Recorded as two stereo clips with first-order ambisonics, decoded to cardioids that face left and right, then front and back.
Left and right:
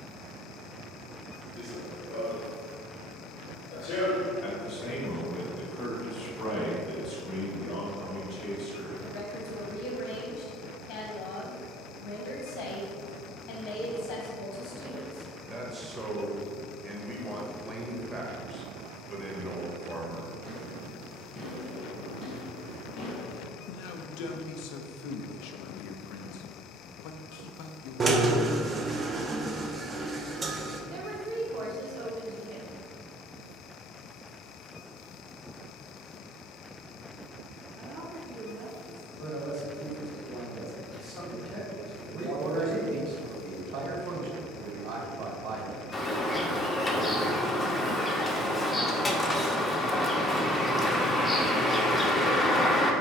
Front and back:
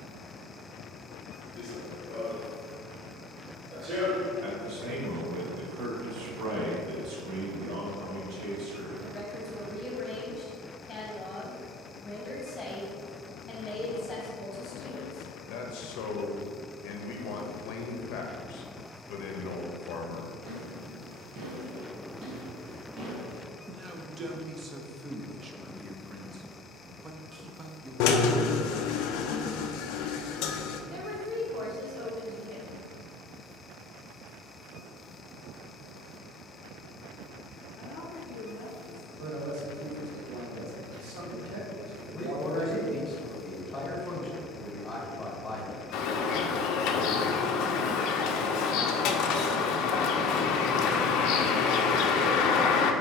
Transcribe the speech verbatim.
At the same moment, the curtain sprang that screened the oncoming chaser. Records were rearranged, cataloged, rendered safe, and made accessible to students. That's so, and we want plain facts within no farmer. Now, don't be so foolish, my dear prince, but keep up your... There were three courses open to him.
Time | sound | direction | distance
1.6 | running footsteps | 10° right | 1.2 m
4.4 | a man speaking | 150° left | 2.5 m
9.0 | a woman speaking | 80° left | 1.3 m
15.5 | a man speaking | 15° right | 1.2 m
20.5 | footsteps | 165° right | 1.9 m
23.5 | a man speaking | 110° left | 0.7 m
28.0 | a drill | 15° right | 0.7 m
30.9 | a woman speaking | 130° right | 1.9 m
37.8 | a woman speaking | 75° right | 1.7 m
39.2 | a man speaking | straight behind | 1.8 m
42.1 | a man speaking | 85° right | 2.5 m
45.9 | a bird | 15° left | 0.8 m